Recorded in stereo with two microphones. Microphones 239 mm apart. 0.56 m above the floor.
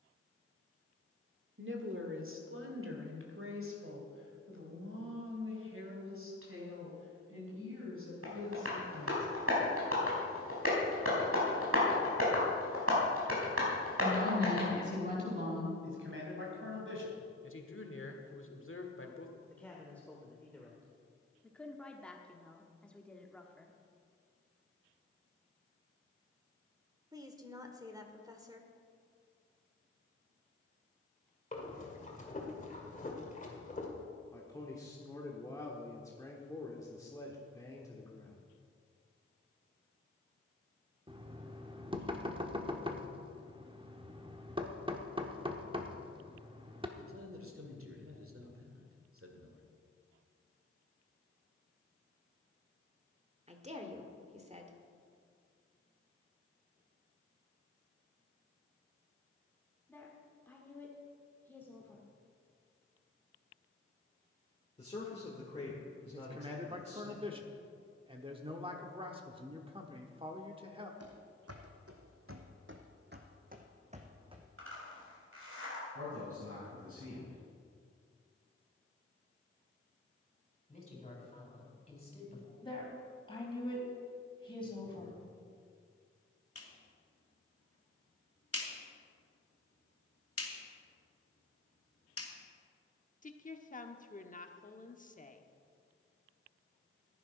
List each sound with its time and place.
1.6 s a woman speaking: 50° right (ahead or behind), 1.6 m; by 9.2 s 55° right (ahead or behind), 6.5 m
8.2 s tapping: 65° right (ahead or behind), 4.5 m
14.0 s a woman speaking: 40° right (ahead or behind), 5 m
15.8 s a man speaking: 50° right (ahead or behind), 4 m
17.4 s a man speaking: 55° left (ahead or behind), 1.6 m
19.5 s a man speaking: 5° left (ahead or behind), 1.5 m
21.4 s a woman speaking: 5° left (ahead or behind), 1.2 m
27.1 s a woman speaking: 15° right (ahead or behind), 1.5 m
31.5 s breathing: 30° left (ahead or behind), 2.5 m
34.3 s a man speaking: 15° left (ahead or behind), 1.4 m
41.1 s knocking: 20° right (ahead or behind), 1.0 m
47.0 s a man speaking: 60° right (ahead or behind), 2 m
53.5 s a woman speaking: 25° right (ahead or behind), 1.6 m
59.9 s a woman speaking: 10° left (ahead or behind), 1.8 m
64.8 s a man speaking: 25° left (ahead or behind), 2 m
66.1 s a man speaking: 20° right (ahead or behind), 1.1 m
71.0 s running footsteps: 75° right (ahead or behind), 1.7 m; by 74.5 s 20° right (ahead or behind), 1.7 m
74.6 s a zipper: 60° right (ahead or behind), 4 m
76.0 s a man speaking: 65° right (ahead or behind), 4.5 m
80.7 s a woman speaking: 25° left (ahead or behind), 4.5 m
82.6 s a woman speaking: 20° left (ahead or behind), 4 m
86.5 s a clap: 65° left (ahead or behind), 2.5 m
93.2 s a woman speaking: 30° left (ahead or behind), 1.0 m